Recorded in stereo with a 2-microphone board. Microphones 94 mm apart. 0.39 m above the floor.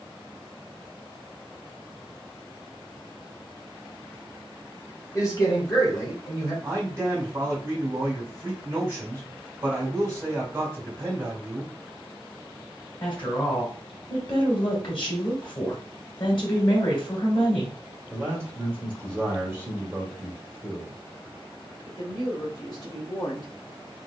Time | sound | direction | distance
5.1 | a man speaking | 35° left (ahead or behind) | 1.8 m
6.6 | a man speaking | 25° right (ahead or behind) | 1.8 m
13.0 | a woman speaking | 55° left (ahead or behind) | 2.0 m
18.1 | a man speaking | 20° right (ahead or behind) | 1.7 m
21.9 | a woman speaking | 50° left (ahead or behind) | 1.9 m